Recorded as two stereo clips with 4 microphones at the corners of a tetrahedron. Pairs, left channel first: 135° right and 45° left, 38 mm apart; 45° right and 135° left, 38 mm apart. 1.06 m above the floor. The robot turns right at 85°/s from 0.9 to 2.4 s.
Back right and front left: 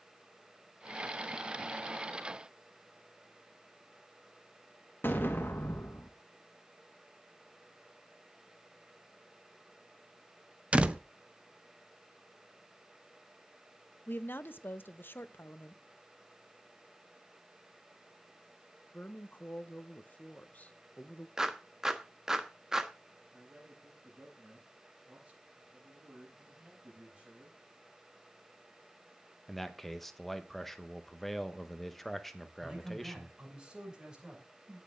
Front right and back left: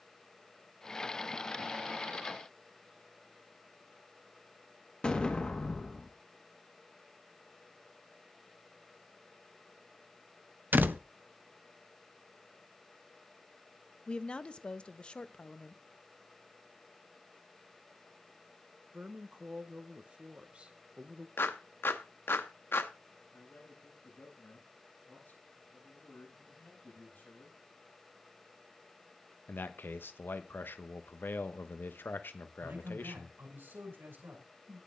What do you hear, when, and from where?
5.0 s an explosion: 110° right, 1.6 m
10.7 s a door slam: 105° left, 0.7 m
14.1 s a woman speaking: 110° right, 0.8 m
18.9 s a woman speaking: 175° right, 0.9 m
21.4 s a clap: 30° right, 1.0 m
23.3 s a man speaking: 25° right, 8.5 m
29.5 s a man speaking: 50° right, 1.1 m
32.6 s a man speaking: 115° left, 7 m